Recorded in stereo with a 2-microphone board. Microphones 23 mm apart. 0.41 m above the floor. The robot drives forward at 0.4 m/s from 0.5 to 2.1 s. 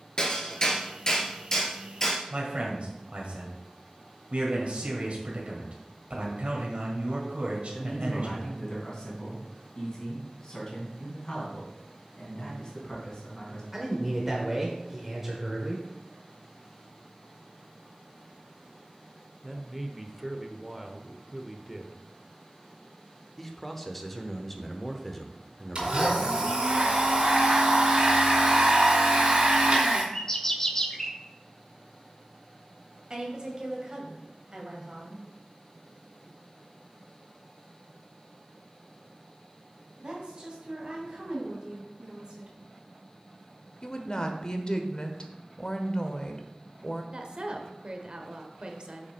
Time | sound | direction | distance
0.2 | hammering | 35° left (ahead or behind) | 1.8 m
2.3 | a man speaking | 55° right (ahead or behind) | 1.8 m
7.7 | a man speaking | 35° left (ahead or behind) | 3.5 m
13.7 | a man speaking | 15° right (ahead or behind) | 1.5 m
19.4 | a man speaking | 5° right (ahead or behind) | 0.9 m
23.4 | a man speaking | 10° left (ahead or behind) | 0.8 m
25.8 | a blender | 40° right (ahead or behind) | 3 m
30.1 | a bird | 25° left (ahead or behind) | 0.9 m
33.1 | a woman speaking | 30° right (ahead or behind) | 2.5 m
40.0 | a woman speaking | 40° right (ahead or behind) | 2.5 m
43.8 | a woman speaking | 35° left (ahead or behind) | 1.0 m
47.1 | a woman speaking | 40° right (ahead or behind) | 1.2 m